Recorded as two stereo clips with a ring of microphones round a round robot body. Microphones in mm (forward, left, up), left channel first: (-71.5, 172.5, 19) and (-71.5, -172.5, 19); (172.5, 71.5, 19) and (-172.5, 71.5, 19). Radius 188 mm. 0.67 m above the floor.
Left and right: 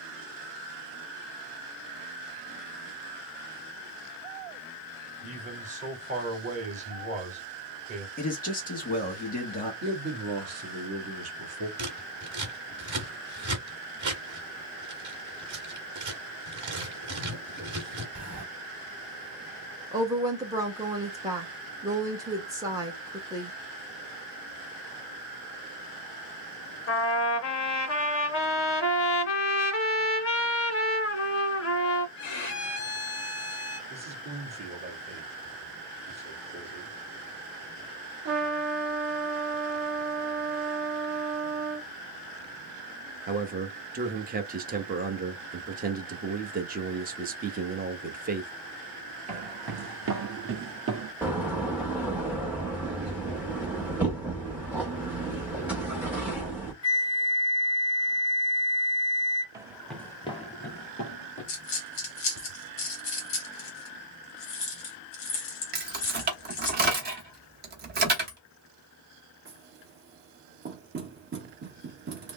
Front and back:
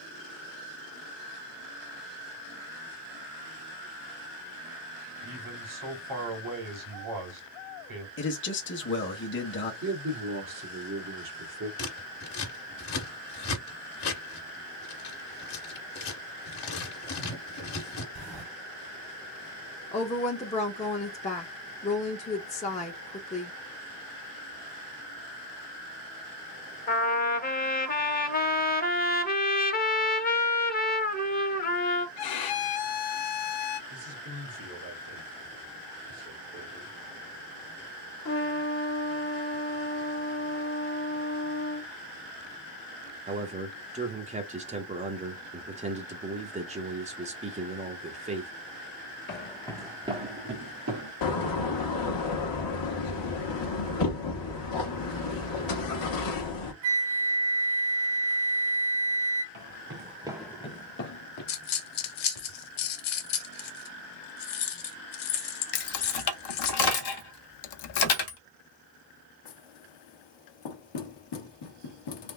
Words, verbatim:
Even so far away as he was, okay. It is just as well he did not. He had been lost in the wilderness before. Over went the bronco on its back, rolling to its side quickly. This is Bloomfield, I think. However, Durham kept his temper under and pretended to believe that Julius was speaking in all good faith.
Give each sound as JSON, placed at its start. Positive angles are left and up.
{"t": 5.2, "sound": "a man speaking", "azimuth_deg": -155, "distance_m": 2.0}
{"t": 8.2, "sound": "a man speaking", "azimuth_deg": 35, "distance_m": 1.0}
{"t": 9.8, "sound": "a man speaking", "azimuth_deg": -130, "distance_m": 1.4}
{"t": 11.8, "sound": "scissors", "azimuth_deg": -30, "distance_m": 1.3}
{"t": 18.1, "sound": "a sliding door", "azimuth_deg": -145, "distance_m": 2.0}
{"t": 19.9, "sound": "a woman speaking", "azimuth_deg": -30, "distance_m": 0.8}
{"t": 26.9, "sound": "a trumpet", "azimuth_deg": 55, "distance_m": 0.5}
{"t": 32.2, "sound": "a violin", "azimuth_deg": 30, "distance_m": 0.6}
{"t": 33.9, "sound": "a man speaking", "azimuth_deg": -155, "distance_m": 1.5}
{"t": 38.2, "sound": "a trumpet", "azimuth_deg": -50, "distance_m": 0.9}
{"t": 43.3, "sound": "a man speaking", "azimuth_deg": -130, "distance_m": 0.8}
{"t": 49.3, "sound": "footsteps", "azimuth_deg": -30, "distance_m": 0.7}
{"t": 51.2, "sound": "a door slam", "azimuth_deg": -5, "distance_m": 0.8}
{"t": 56.8, "sound": "a flute", "azimuth_deg": -165, "distance_m": 1.4}
{"t": 59.5, "sound": "footsteps", "azimuth_deg": -170, "distance_m": 0.9}
{"t": 61.5, "sound": "a dropped coin", "azimuth_deg": 30, "distance_m": 0.9}
{"t": 65.7, "sound": "keys jangling", "azimuth_deg": -25, "distance_m": 0.6}
{"t": 69.5, "sound": "knocking", "azimuth_deg": -25, "distance_m": 0.9}